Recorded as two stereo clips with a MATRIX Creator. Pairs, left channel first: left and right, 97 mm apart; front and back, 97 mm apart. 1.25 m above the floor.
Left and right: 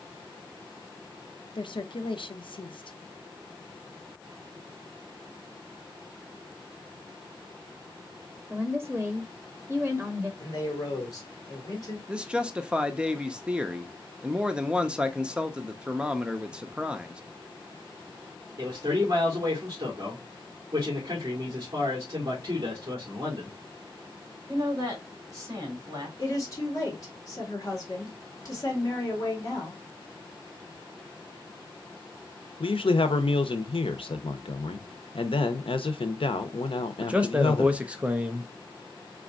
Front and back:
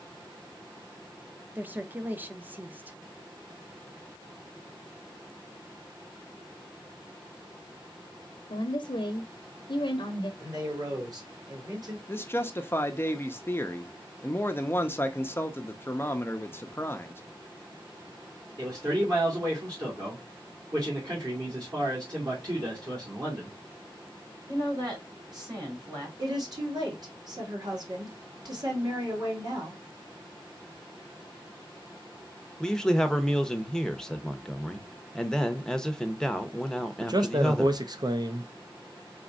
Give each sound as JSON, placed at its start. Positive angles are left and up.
{"t": 1.6, "sound": "a woman speaking", "azimuth_deg": 110, "distance_m": 0.6}
{"t": 8.5, "sound": "a woman speaking", "azimuth_deg": -15, "distance_m": 0.7}
{"t": 10.4, "sound": "a man speaking", "azimuth_deg": 135, "distance_m": 2.0}
{"t": 12.1, "sound": "a man speaking", "azimuth_deg": -25, "distance_m": 0.6}
{"t": 18.6, "sound": "a man speaking", "azimuth_deg": -140, "distance_m": 1.8}
{"t": 24.5, "sound": "a woman speaking", "azimuth_deg": -140, "distance_m": 3.0}
{"t": 26.2, "sound": "a woman speaking", "azimuth_deg": 140, "distance_m": 2.0}
{"t": 32.6, "sound": "a man speaking", "azimuth_deg": 85, "distance_m": 0.7}
{"t": 37.0, "sound": "a man speaking", "azimuth_deg": -160, "distance_m": 0.6}